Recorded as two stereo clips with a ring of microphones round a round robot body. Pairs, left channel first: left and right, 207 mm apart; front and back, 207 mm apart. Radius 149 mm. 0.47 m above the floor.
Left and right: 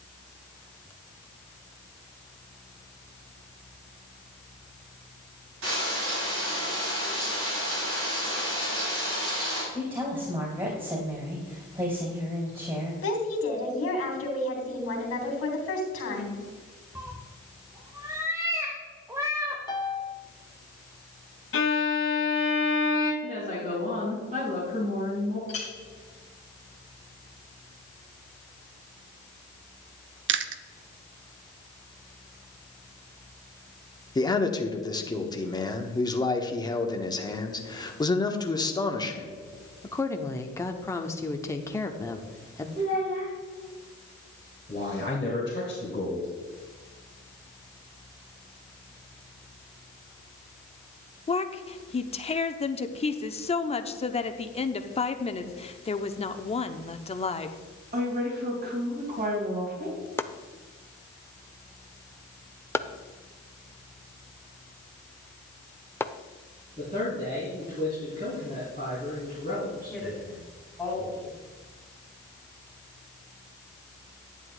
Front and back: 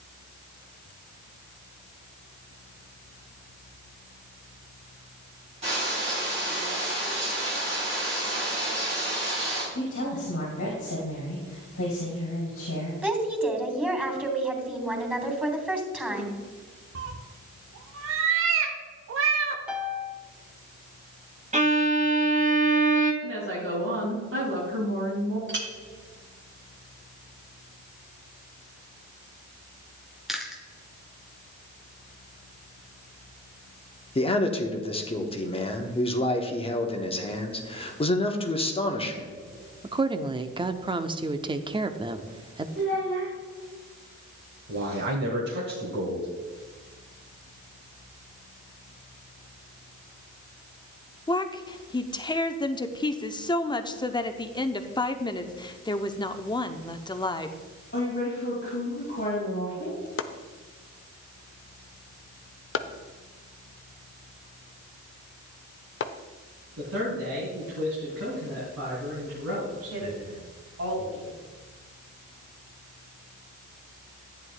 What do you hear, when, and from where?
5.6 s frying: 115° right, 4 m
9.7 s a woman speaking: 25° right, 3 m
13.0 s a woman speaking: 95° left, 3 m
16.9 s a cat meowing: 170° right, 0.9 m
19.7 s a piano: 105° left, 1.0 m
21.5 s a violin: 130° left, 3 m
23.2 s a woman speaking: 155° right, 3.5 m
25.5 s a clink: 155° left, 2 m
30.3 s chewing: 90° right, 0.6 m
34.1 s a man speaking: 35° left, 1.3 m
39.8 s a woman speaking: 150° left, 0.7 m
42.8 s a child speaking: 140° right, 4 m
44.7 s a man speaking: 160° left, 2 m
51.3 s a woman speaking: 55° left, 0.8 m
57.9 s a woman speaking: 55° right, 3.5 m
60.2 s chopping: 10° left, 0.7 m
66.8 s a man speaking: 160° right, 4.5 m
69.9 s a woman speaking: 175° left, 4 m